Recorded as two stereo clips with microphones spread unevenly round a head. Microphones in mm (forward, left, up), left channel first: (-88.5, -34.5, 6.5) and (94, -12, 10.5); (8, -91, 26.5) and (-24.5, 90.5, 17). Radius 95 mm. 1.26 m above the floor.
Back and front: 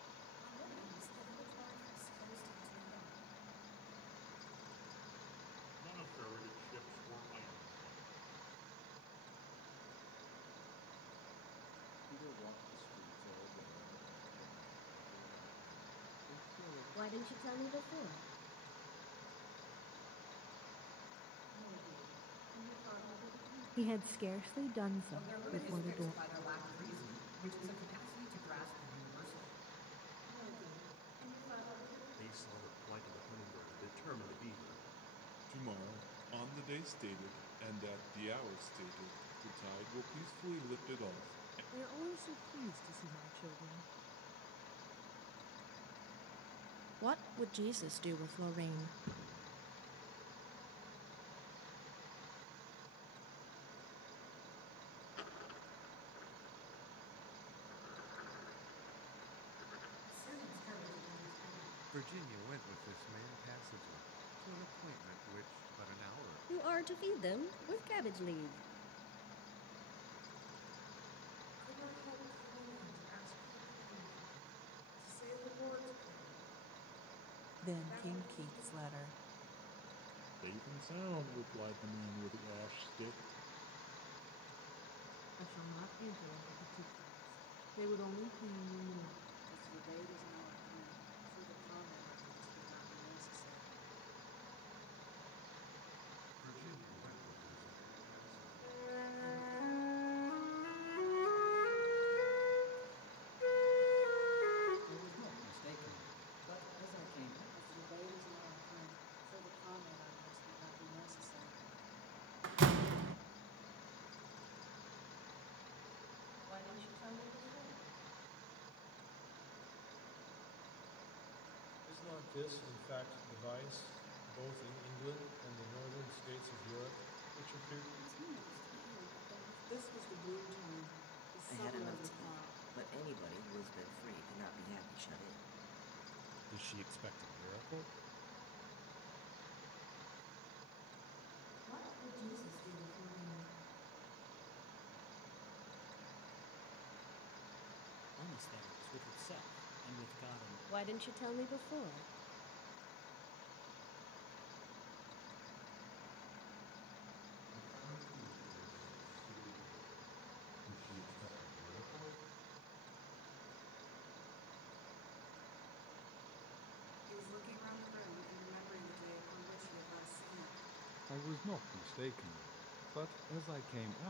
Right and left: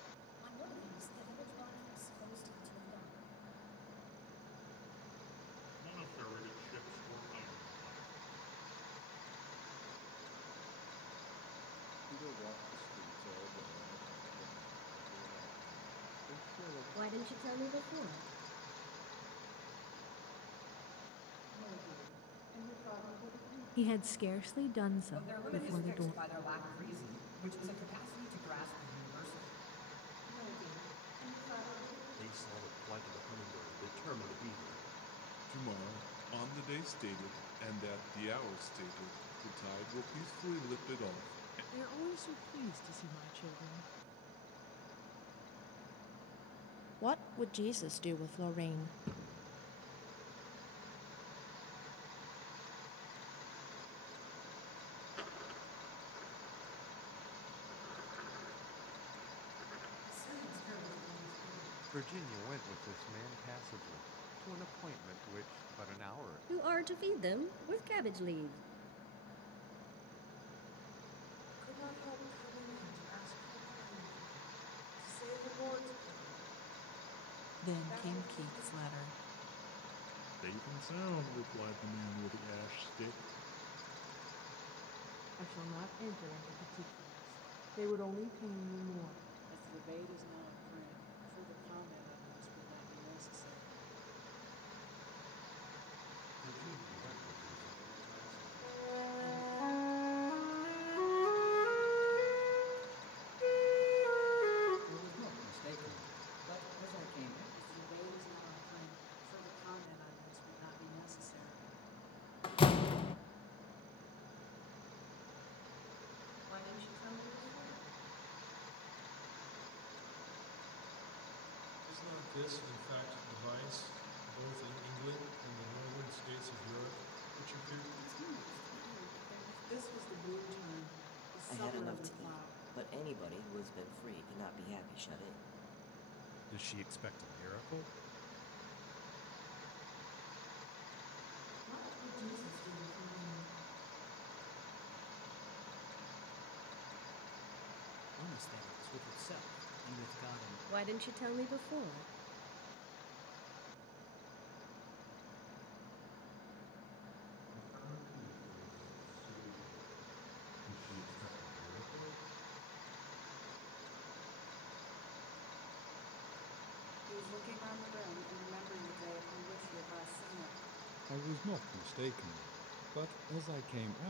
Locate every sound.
0.4 s a woman speaking: 130° right, 5.5 m
5.8 s a man speaking: 95° right, 4.5 m
12.1 s a man speaking: 150° right, 1.6 m
16.9 s a woman speaking: 140° left, 1.1 m
21.5 s a woman speaking: 20° right, 4 m
23.8 s a woman speaking: 75° right, 0.6 m
25.1 s a man speaking: 130° right, 6.5 m
30.3 s a woman speaking: 35° right, 4 m
32.2 s a man speaking: 135° right, 3.5 m
35.5 s a man speaking: 40° right, 1.5 m
41.7 s a woman speaking: 70° right, 0.5 m
47.0 s a woman speaking: 25° right, 0.5 m
49.0 s a thud: 10° left, 4.5 m
55.2 s a dropped coin: 170° right, 3 m
60.0 s a woman speaking: 75° right, 9.5 m
61.9 s a man speaking: 15° left, 0.7 m
66.5 s a woman speaking: 140° left, 0.6 m
71.5 s a woman speaking: 135° right, 5.5 m
77.6 s a woman speaking: 70° right, 1.1 m
80.4 s a man speaking: 55° right, 1.4 m
85.4 s a woman speaking: 170° right, 1.6 m
89.5 s a woman speaking: 150° left, 2 m
96.4 s a man speaking: 15° right, 7.5 m
98.6 s a flute: 140° right, 2.5 m
104.9 s a man speaking: 125° right, 3 m
107.5 s a woman speaking: 65° right, 3 m
112.4 s a door slam: 15° right, 0.7 m
116.5 s a woman speaking: 75° right, 7 m
121.9 s a man speaking: 105° left, 3 m
127.9 s a woman speaking: 50° right, 2.5 m
129.7 s a woman speaking: 110° right, 3.5 m
131.5 s a man speaking: 140° right, 1.7 m
136.5 s a man speaking: 45° right, 0.6 m
141.7 s a woman speaking: 100° right, 9.5 m
148.2 s a man speaking: 120° right, 1.4 m
150.7 s a woman speaking: 135° left, 0.8 m
157.5 s a man speaking: 85° right, 8.5 m
160.7 s a man speaking: 100° right, 7.5 m
167.1 s a woman speaking: 20° left, 3 m
171.1 s a man speaking: 90° left, 0.6 m